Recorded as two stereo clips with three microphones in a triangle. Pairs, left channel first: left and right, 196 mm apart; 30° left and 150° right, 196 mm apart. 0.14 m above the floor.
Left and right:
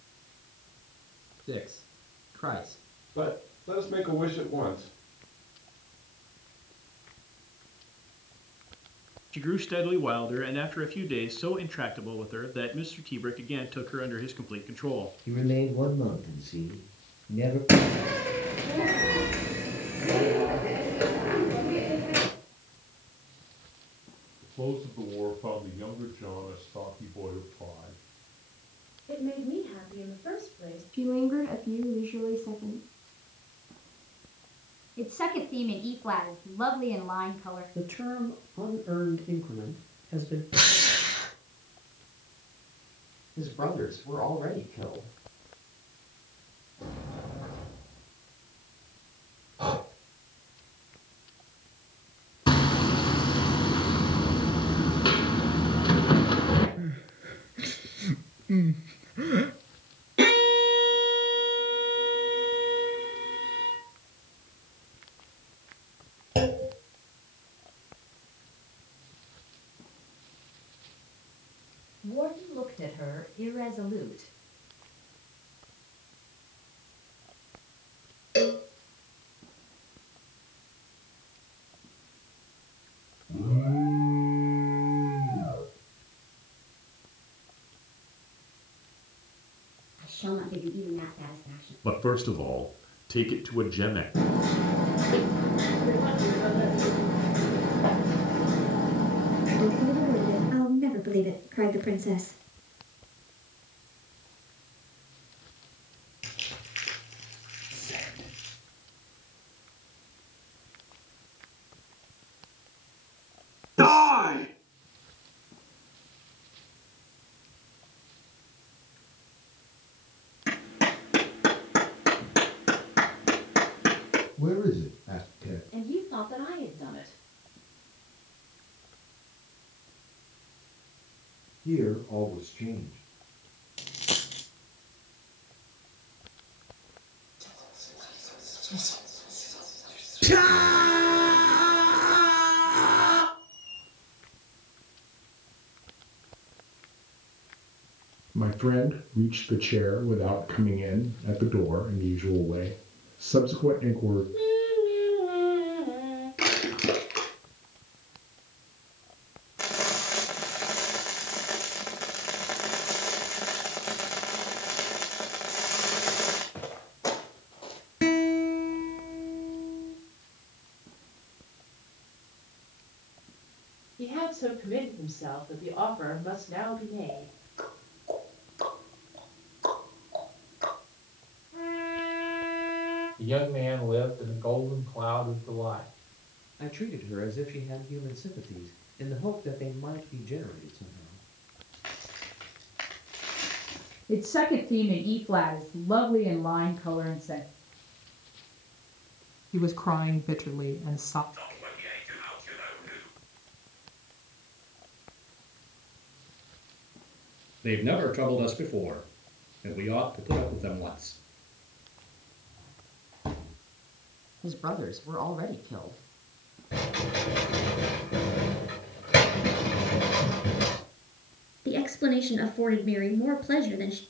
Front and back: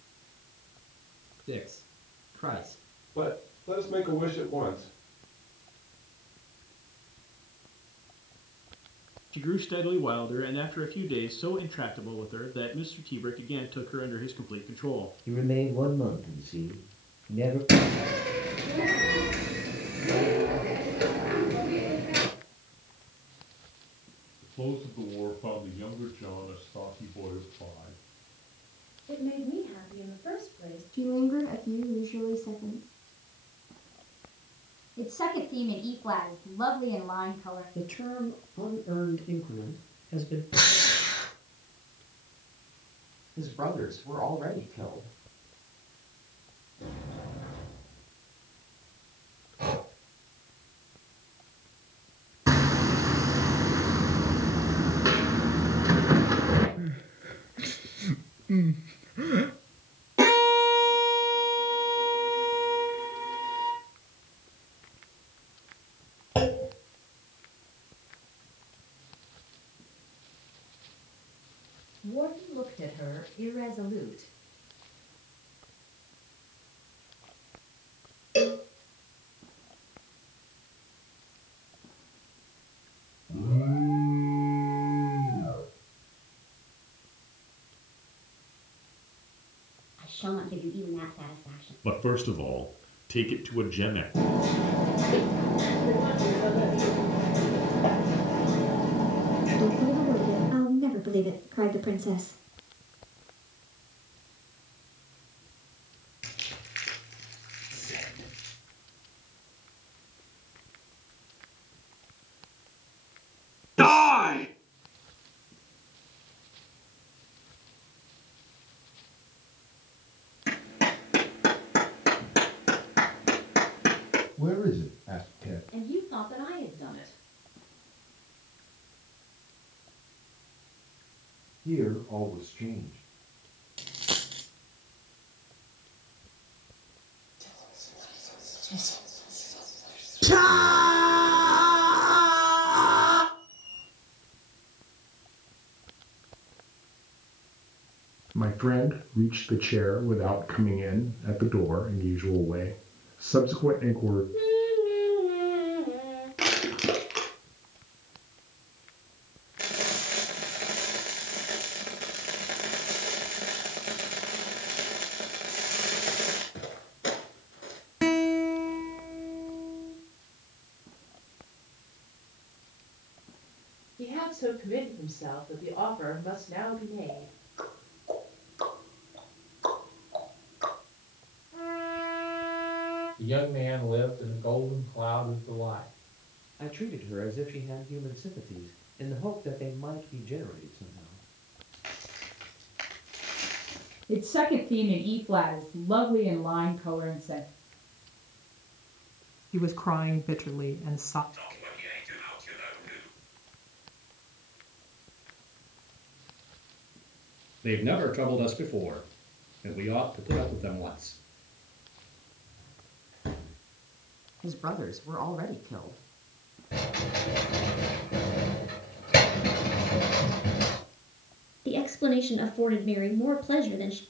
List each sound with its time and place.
1.5 s a man speaking: 135° right, 1.5 m
3.1 s a man speaking: 80° left, 5.5 m
9.3 s a man speaking: 5° left, 1.2 m
15.3 s a man speaking: 110° left, 3.5 m
17.7 s a door slam: 170° right, 1.7 m
24.4 s a man speaking: 20° right, 4 m
29.1 s a woman speaking: 65° left, 7 m
30.9 s a woman speaking: 15° right, 1.3 m
35.0 s a woman speaking: 20° left, 1.6 m
37.8 s a man speaking: 15° right, 3 m
40.5 s a drill: 30° right, 3 m
43.4 s a woman speaking: 140° left, 5 m
46.8 s a sliding door: 20° left, 5 m
49.6 s breathing: 150° right, 0.6 m
52.5 s hammering: 145° left, 0.8 m
56.8 s crying: 115° right, 0.5 m
60.2 s a violin: 75° right, 1.9 m
66.3 s a clunk: 50° right, 2.0 m
72.0 s a woman speaking: 60° left, 6.5 m
78.3 s a cowbell: 80° left, 2 m
83.3 s an alarm: 70° left, 5.5 m
90.0 s a woman speaking: 50° right, 3 m
91.8 s a man speaking: 40° left, 1.5 m
94.1 s hammering: 85° left, 4 m
99.5 s a woman speaking: 90° right, 2.5 m
106.2 s crumpling: 40° left, 3 m
107.7 s whispering: 25° left, 4.5 m
113.8 s a shout: 55° right, 1.1 m
120.5 s a clap: 60° left, 6 m
124.4 s a man speaking: 115° left, 5 m
125.7 s a woman speaking: 55° left, 6 m
131.7 s a man speaking: 140° left, 3.5 m
133.8 s a dropped coin: 150° left, 0.8 m
137.4 s whispering: 75° left, 6 m
140.2 s a scream: 85° right, 1.7 m
143.3 s a squeak: 130° left, 3.5 m
148.3 s a man speaking: 75° right, 1.4 m
154.3 s singing: 75° left, 6 m
156.4 s crushing: 120° left, 2.5 m
159.6 s frying: 165° left, 2.5 m
166.6 s footsteps: 10° left, 2.5 m; by 167.8 s 30° left, 2.0 m
168.0 s a guitar: 120° left, 1.3 m
174.0 s a woman speaking: 65° left, 6.5 m
177.1 s ticking: 125° right, 2.5 m
181.5 s a trumpet: 70° left, 7 m
183.2 s a man speaking: 5° left, 6 m
186.6 s a man speaking: 110° left, 3.5 m
191.7 s a crack: 155° left, 3 m
194.1 s a woman speaking: 155° left, 1.6 m
199.5 s a woman speaking: 70° left, 1.1 m
201.3 s whispering: 165° right, 3 m
207.6 s a man speaking: 115° right, 2.5 m
210.3 s a thud: 160° right, 2.5 m
214.4 s a woman speaking: 110° right, 1.2 m
216.7 s a rattle: 65° left, 6.5 m
221.7 s a woman speaking: 80° left, 1.8 m